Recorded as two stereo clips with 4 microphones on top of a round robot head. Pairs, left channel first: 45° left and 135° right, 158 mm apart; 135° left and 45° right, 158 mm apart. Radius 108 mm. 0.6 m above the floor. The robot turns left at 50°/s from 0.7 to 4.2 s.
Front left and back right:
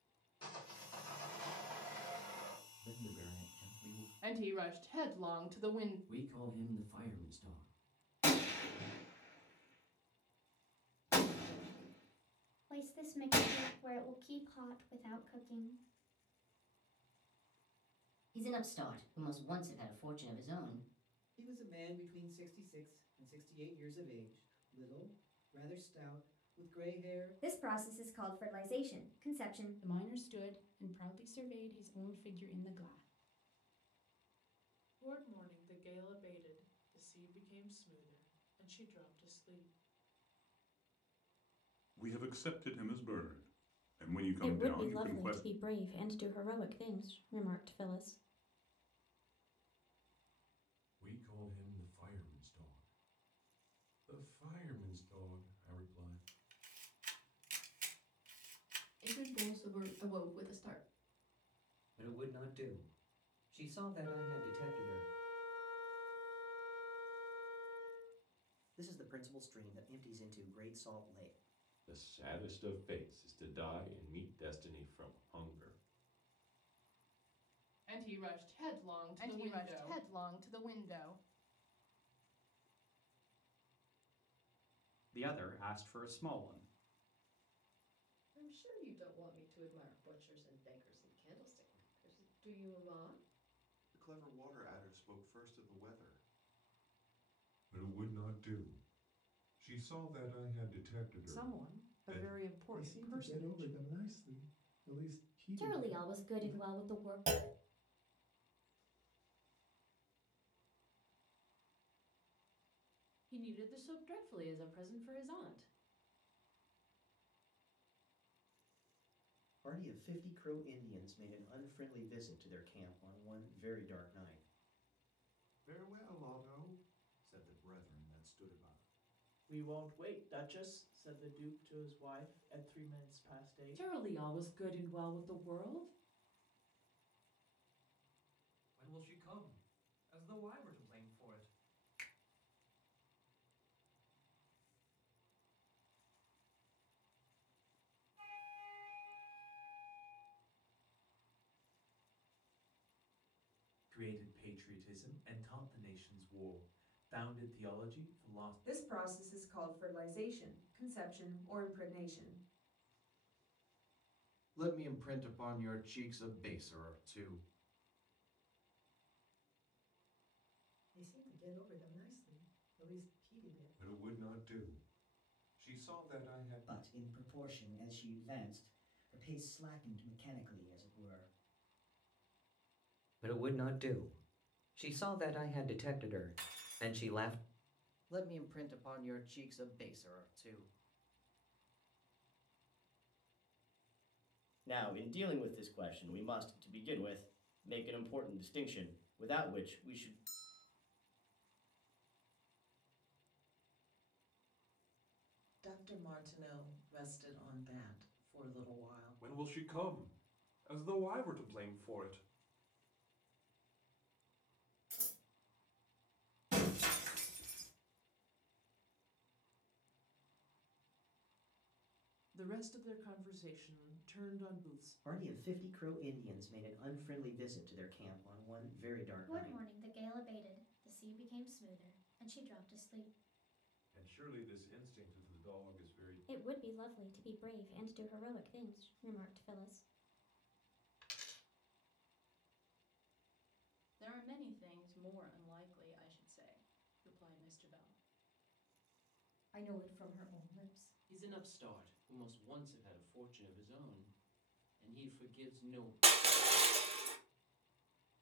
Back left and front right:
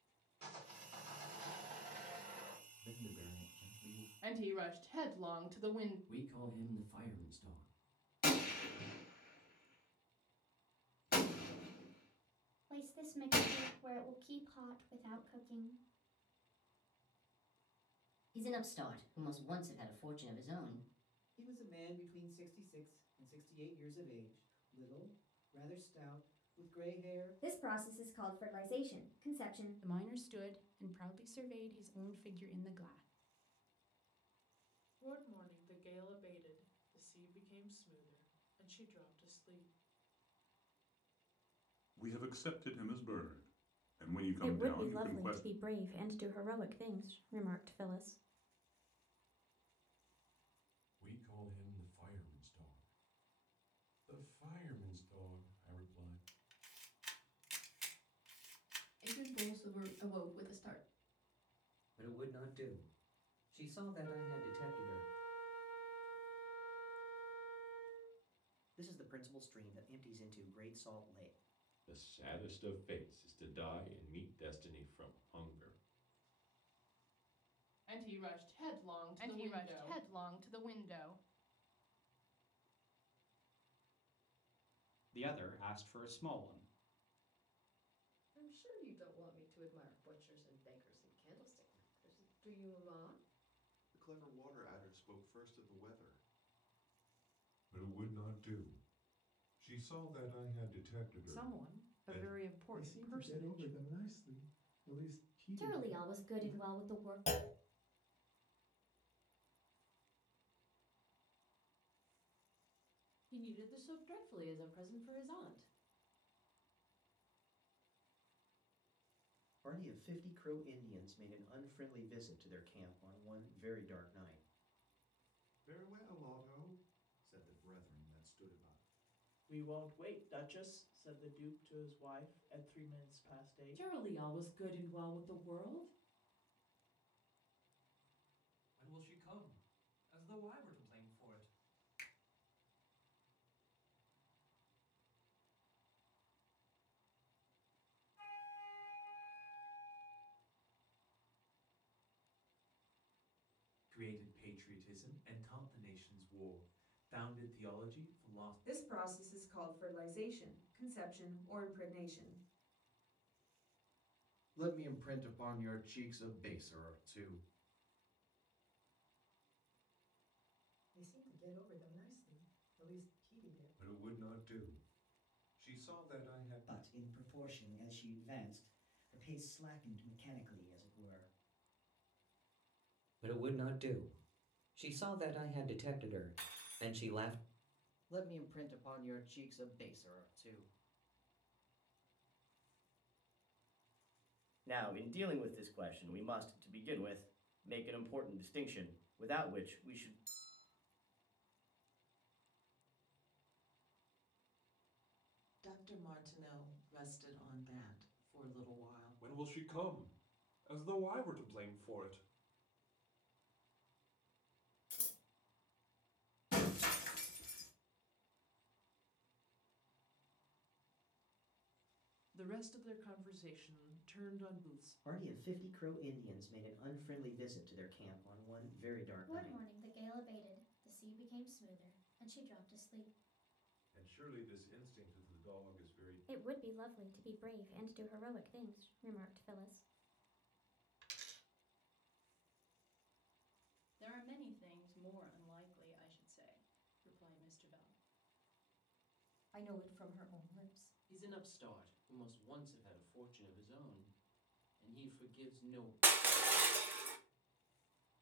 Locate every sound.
0.4 s sawing: 5° right, 1.8 m; by 2.6 s 100° right, 1.8 m
2.8 s a man speaking: 10° left, 0.9 m; by 4.1 s 55° right, 0.9 m
4.2 s a woman speaking: 90° right, 0.6 m
6.1 s a man speaking: 160° left, 2 m
8.2 s a gunshot: 120° left, 1.1 m
12.7 s a woman speaking: 5° right, 1.0 m
18.3 s a woman speaking: straight behind, 2.5 m
21.4 s a man speaking: 175° left, 1.8 m
27.4 s a woman speaking: 135° left, 0.9 m
29.8 s a woman speaking: 45° left, 0.7 m
35.0 s a woman speaking: 90° left, 1.0 m
42.0 s a man speaking: 95° left, 0.6 m
44.4 s a woman speaking: 25° left, 0.6 m
51.0 s a man speaking: 165° left, 2.5 m
56.3 s a camera shutter: 130° right, 0.7 m
59.0 s a woman speaking: 165° left, 2 m
62.0 s a man speaking: 160° right, 1.4 m
64.0 s a flute: 170° left, 1.4 m
68.8 s a man speaking: 155° right, 0.8 m
71.9 s a man speaking: 160° left, 1.2 m
77.9 s a woman speaking: 175° right, 2 m
79.2 s a woman speaking: 70° left, 0.6 m
85.1 s a man speaking: 110° left, 0.8 m
88.3 s a woman speaking: 155° right, 1.1 m
93.9 s a man speaking: 170° left, 1.3 m
97.7 s a man speaking: 165° right, 2.5 m
101.3 s a woman speaking: 110° right, 0.7 m
102.7 s a man speaking: straight behind, 1.1 m
105.6 s a woman speaking: 95° right, 0.7 m
107.3 s a clunk: straight behind, 0.5 m
113.3 s a woman speaking: 130° left, 1.2 m
119.6 s a man speaking: 35° left, 0.9 m
125.7 s a man speaking: 150° left, 1.9 m
129.5 s a woman speaking: 170° left, 1.6 m
133.8 s a woman speaking: 130° left, 1.1 m
138.8 s a man speaking: 165° left, 2 m
142.0 s a finger snap: 130° left, 1.0 m
148.2 s a flute: 155° right, 0.7 m
153.9 s a man speaking: 155° left, 2.0 m
158.7 s a woman speaking: 165° left, 2.5 m
164.6 s a man speaking: 135° left, 1.6 m
170.9 s a man speaking: 165° right, 2.5 m
173.8 s a man speaking: 165° left, 2.5 m
176.7 s a man speaking: 100° left, 1.1 m
183.2 s a man speaking: 35° right, 0.8 m
186.4 s cutlery clinking: straight behind, 1.4 m
188.1 s a man speaking: 130° left, 0.9 m
194.7 s a man speaking: 25° left, 0.8 m
200.3 s a bell: 45° right, 1.3 m
205.6 s a woman speaking: 160° right, 2.5 m
209.2 s a man speaking: 150° left, 1.2 m
214.9 s scissors: 150° left, 0.7 m
216.5 s breaking glass: 175° left, 0.6 m
222.3 s a woman speaking: 120° right, 0.8 m
225.1 s a man speaking: 170° left, 0.9 m
229.3 s a woman speaking: 120° left, 1.3 m
233.9 s a man speaking: 165° left, 2 m
236.3 s a woman speaking: 30° left, 0.7 m
241.0 s a dropped coin: 40° right, 0.6 m
244.0 s a woman speaking: 170° left, 1.5 m
249.5 s a woman speaking: 75° left, 1.2 m
251.1 s a woman speaking: 170° right, 1.5 m
256.0 s crushing: 115° right, 0.7 m